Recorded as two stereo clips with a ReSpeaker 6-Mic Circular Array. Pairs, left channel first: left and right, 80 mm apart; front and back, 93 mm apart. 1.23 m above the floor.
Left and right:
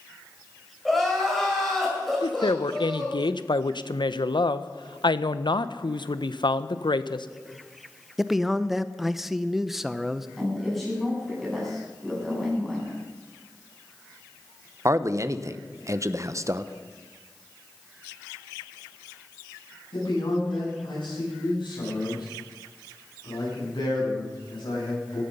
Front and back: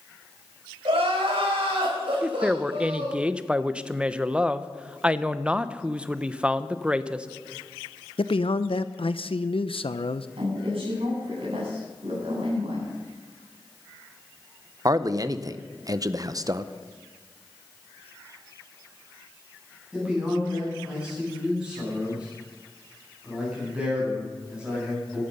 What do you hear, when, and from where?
0.8 s crying: straight behind, 5 m
2.2 s a woman speaking: 100° left, 0.7 m
8.2 s a man speaking: 5° right, 0.7 m
10.4 s a woman speaking: straight behind, 8.5 m
14.8 s a man speaking: 135° right, 0.8 m
19.9 s a man speaking: 100° left, 9 m